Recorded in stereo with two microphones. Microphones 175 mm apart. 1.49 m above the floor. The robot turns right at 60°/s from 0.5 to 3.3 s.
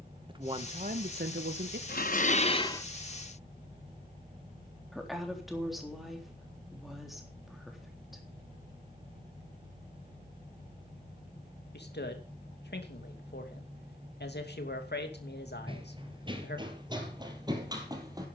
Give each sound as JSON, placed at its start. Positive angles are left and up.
{"t": 0.3, "sound": "a woman speaking", "azimuth_deg": -150, "distance_m": 1.5}
{"t": 1.9, "sound": "dishes clattering", "azimuth_deg": 105, "distance_m": 1.0}
{"t": 4.9, "sound": "a woman speaking", "side_deg": 0, "distance_m": 3.5}
{"t": 11.7, "sound": "a man speaking", "side_deg": 75, "distance_m": 2.5}
{"t": 15.7, "sound": "running footsteps", "side_deg": -30, "distance_m": 2.0}